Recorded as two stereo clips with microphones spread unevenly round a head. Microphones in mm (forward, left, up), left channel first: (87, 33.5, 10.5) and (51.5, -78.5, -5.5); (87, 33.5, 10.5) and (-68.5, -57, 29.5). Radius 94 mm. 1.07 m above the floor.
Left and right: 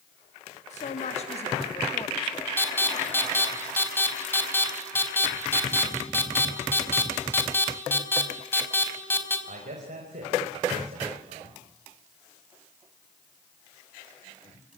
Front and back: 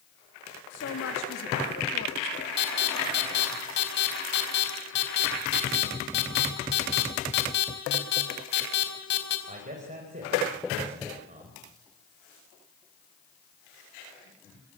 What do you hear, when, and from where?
0.7 s a woman speaking: 50° left, 2 m; by 2.5 s 15° left, 2 m
2.6 s an alarm: straight ahead, 4.5 m
9.5 s a man speaking: 100° right, 4.5 m